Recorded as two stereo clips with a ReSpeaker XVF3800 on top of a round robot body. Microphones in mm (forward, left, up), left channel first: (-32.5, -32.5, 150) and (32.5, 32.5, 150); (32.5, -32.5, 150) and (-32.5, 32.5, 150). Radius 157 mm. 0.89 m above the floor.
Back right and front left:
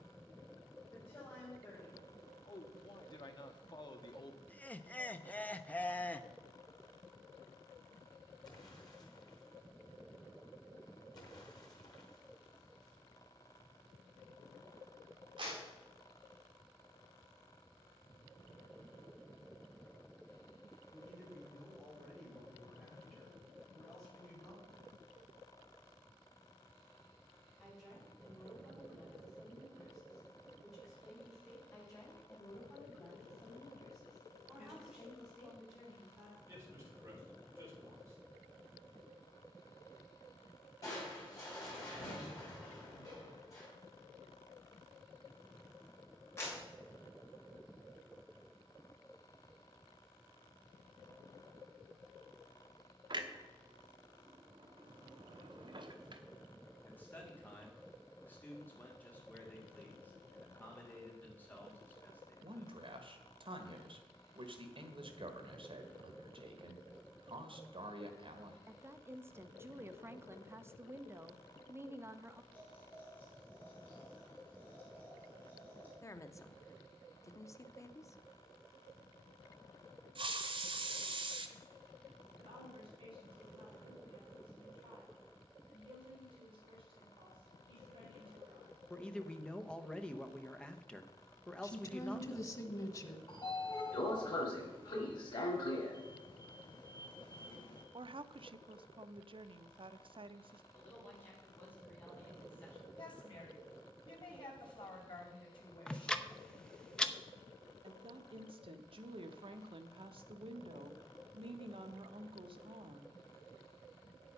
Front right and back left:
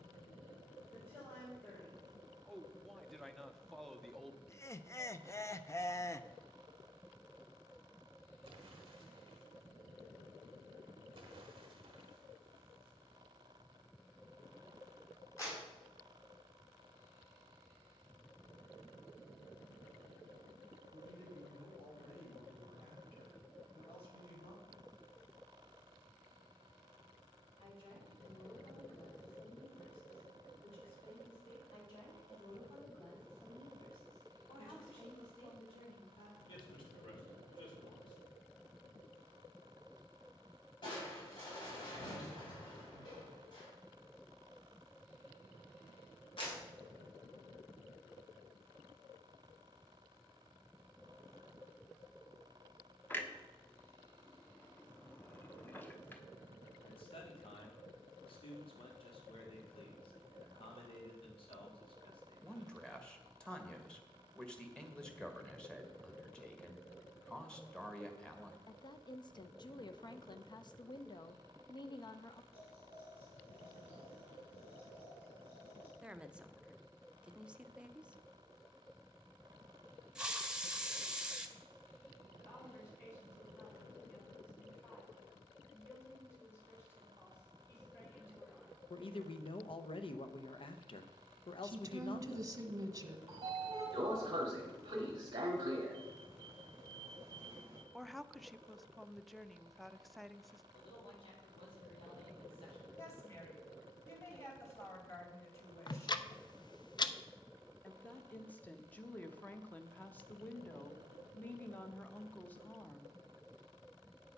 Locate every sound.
0.9 s a woman speaking: 75° right, 3.5 m
2.5 s a man speaking: 135° right, 1.2 m
4.5 s laughter: 75° right, 0.8 m
8.4 s an explosion: 175° left, 0.8 m
15.4 s a clap: 10° left, 4 m
20.9 s a man speaking: 50° right, 5 m
27.6 s a woman speaking: 45° right, 5.5 m
31.7 s a woman speaking: 80° right, 5 m
34.5 s a woman speaking: 40° right, 5 m
36.5 s a man speaking: 20° right, 4.5 m
40.8 s crushing: 80° right, 4.5 m
46.4 s a clap: 75° right, 3 m
53.1 s a clunk: 20° left, 1.2 m
56.8 s a man speaking: 65° right, 2.5 m
62.4 s a man speaking: 35° left, 1.7 m
68.7 s a woman speaking: 15° right, 0.8 m
72.5 s boiling: 65° right, 4 m
76.0 s a woman speaking: 155° right, 0.8 m
80.2 s a hiss: 55° left, 1.0 m
82.4 s a woman speaking: 20° left, 4.5 m
88.9 s a man speaking: 55° right, 0.9 m
91.6 s a woman speaking: straight behind, 1.3 m
93.3 s a sliding door: straight behind, 1.1 m
97.9 s a woman speaking: 45° left, 0.6 m
100.7 s a man speaking: 65° right, 4 m
103.0 s a woman speaking: 100° right, 3 m
105.9 s ticking: 55° right, 0.8 m
107.8 s a woman speaking: 25° left, 0.9 m